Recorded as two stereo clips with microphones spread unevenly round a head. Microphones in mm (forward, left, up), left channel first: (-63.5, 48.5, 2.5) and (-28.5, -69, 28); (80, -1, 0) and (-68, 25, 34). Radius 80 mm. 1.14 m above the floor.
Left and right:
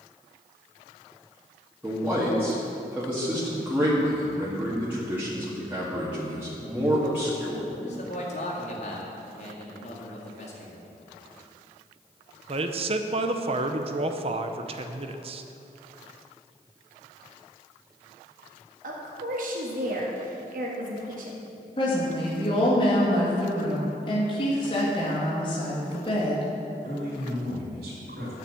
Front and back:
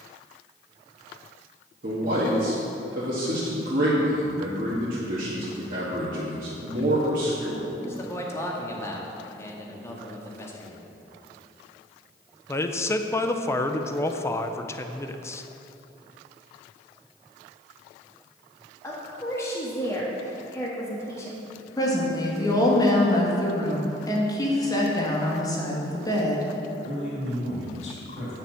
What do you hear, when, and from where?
1.8 s a man speaking: 150° right, 1.8 m
7.7 s a man speaking: 65° left, 1.9 m
12.5 s a man speaking: 50° right, 0.6 m
18.8 s a woman speaking: 85° right, 1.5 m
21.8 s a woman speaking: 55° left, 2 m
26.8 s a man speaking: 65° right, 4 m